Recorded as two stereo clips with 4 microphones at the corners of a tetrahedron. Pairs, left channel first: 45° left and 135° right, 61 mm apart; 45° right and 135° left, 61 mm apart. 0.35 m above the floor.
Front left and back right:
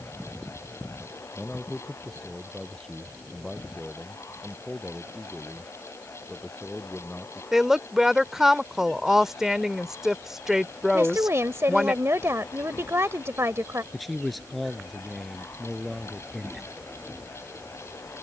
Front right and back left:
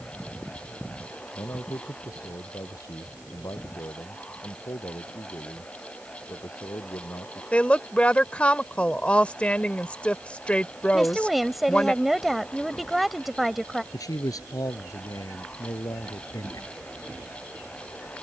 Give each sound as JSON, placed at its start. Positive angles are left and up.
{"t": 1.3, "sound": "a man speaking", "azimuth_deg": -35}
{"t": 7.5, "sound": "a woman speaking", "azimuth_deg": -60}
{"t": 10.9, "sound": "a woman speaking", "azimuth_deg": -140}
{"t": 13.9, "sound": "a man speaking", "azimuth_deg": -45}